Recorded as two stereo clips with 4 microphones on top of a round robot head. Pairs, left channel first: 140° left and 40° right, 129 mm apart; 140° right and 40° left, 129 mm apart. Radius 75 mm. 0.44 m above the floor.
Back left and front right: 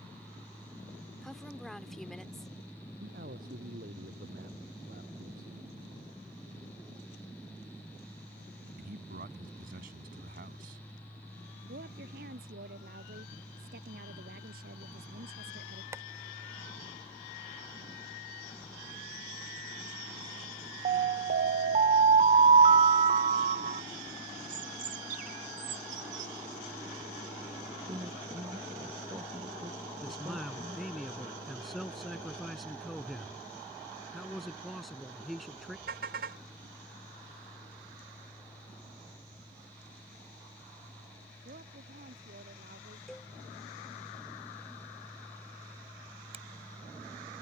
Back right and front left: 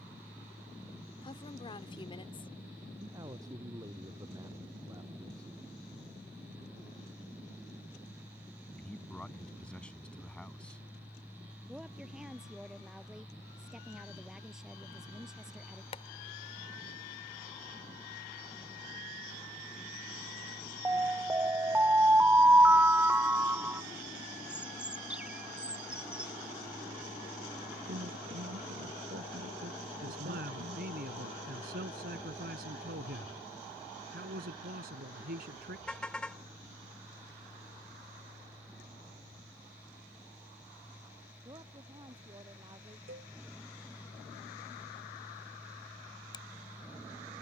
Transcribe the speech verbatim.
Hover him around a few minutes. Alex is the lady of the manor. He brought his possessions to the house. Roll up your hands, he ordered loudly, stepping out of the wagon shed with his Winchester at a... The smile, amiable, and self-sacrificing told him. How was it possible that he should trick... Roll up your hands, he ordered loudly.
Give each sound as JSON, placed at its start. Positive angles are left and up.
{"t": 1.2, "sound": "a woman speaking", "azimuth_deg": -135}
{"t": 3.0, "sound": "a man speaking", "azimuth_deg": -25}
{"t": 8.8, "sound": "a man speaking", "azimuth_deg": -55}
{"t": 11.7, "sound": "a woman speaking", "azimuth_deg": -45}
{"t": 15.9, "sound": "tapping", "azimuth_deg": -105}
{"t": 20.9, "sound": "an alarm", "azimuth_deg": -30}
{"t": 24.5, "sound": "a bird", "azimuth_deg": -40}
{"t": 27.9, "sound": "a woman speaking", "azimuth_deg": 25}
{"t": 30.0, "sound": "a man speaking", "azimuth_deg": 50}
{"t": 35.9, "sound": "a car horn", "azimuth_deg": -55}
{"t": 41.5, "sound": "a woman speaking", "azimuth_deg": -20}
{"t": 43.1, "sound": "a cowbell", "azimuth_deg": 50}
{"t": 46.3, "sound": "a finger snap", "azimuth_deg": -80}